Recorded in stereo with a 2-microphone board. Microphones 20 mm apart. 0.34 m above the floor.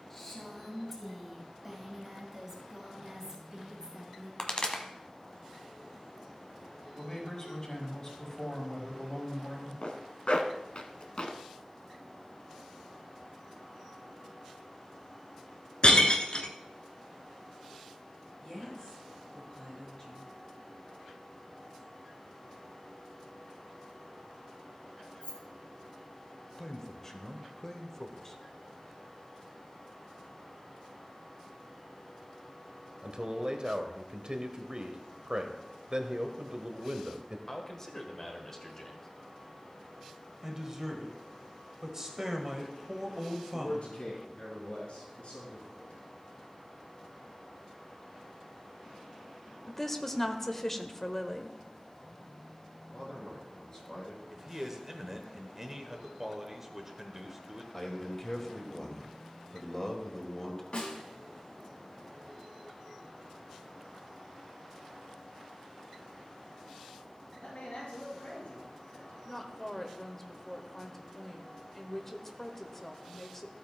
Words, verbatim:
Shanti, banging out those bomb-ass beats that look. The labors which animals perform, whether alone or yes, replied Arjuna. Plain folks, you know, plain folks. Until a late hour, he continued to read, pray. Then he opened a little window. I'll consider the matter, Mister James. I deserve it, but spare my poor old father. Words came, nevertheless. This was not sufficient for Lily. Father, in spite of if he is eminent in any of the qualities which conduce to it, I have been carefully planned, the love and the want. Not far it runs before it finds a plane, in which it spreads itself and makes it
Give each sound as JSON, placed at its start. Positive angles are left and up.
{"t": 0.1, "sound": "a woman speaking", "side_deg": 20, "distance_m": 2.5}
{"t": 4.4, "sound": "a pop", "side_deg": 45, "distance_m": 1.4}
{"t": 7.0, "sound": "a man speaking", "side_deg": 40, "distance_m": 4.5}
{"t": 9.8, "sound": "a zipper", "side_deg": 60, "distance_m": 1.2}
{"t": 15.8, "sound": "breaking glass", "side_deg": 50, "distance_m": 1.0}
{"t": 18.4, "sound": "a woman speaking", "side_deg": 25, "distance_m": 5.5}
{"t": 25.2, "sound": "keys jangling", "side_deg": 70, "distance_m": 1.7}
{"t": 26.6, "sound": "a man speaking", "side_deg": 30, "distance_m": 1.1}
{"t": 33.0, "sound": "a man speaking", "side_deg": -40, "distance_m": 1.1}
{"t": 37.5, "sound": "a man speaking", "side_deg": 25, "distance_m": 1.4}
{"t": 40.4, "sound": "a man speaking", "side_deg": -20, "distance_m": 1.7}
{"t": 43.5, "sound": "a man speaking", "side_deg": 65, "distance_m": 4.0}
{"t": 49.7, "sound": "a woman speaking", "side_deg": 20, "distance_m": 0.8}
{"t": 52.9, "sound": "a man speaking", "side_deg": 25, "distance_m": 4.0}
{"t": 54.3, "sound": "a man speaking", "side_deg": -15, "distance_m": 1.1}
{"t": 57.7, "sound": "a man speaking", "side_deg": 20, "distance_m": 2.0}
{"t": 60.7, "sound": "a snare drum", "side_deg": 65, "distance_m": 3.5}
{"t": 67.4, "sound": "a man speaking", "side_deg": 70, "distance_m": 5.0}
{"t": 69.2, "sound": "a woman speaking", "side_deg": 20, "distance_m": 1.0}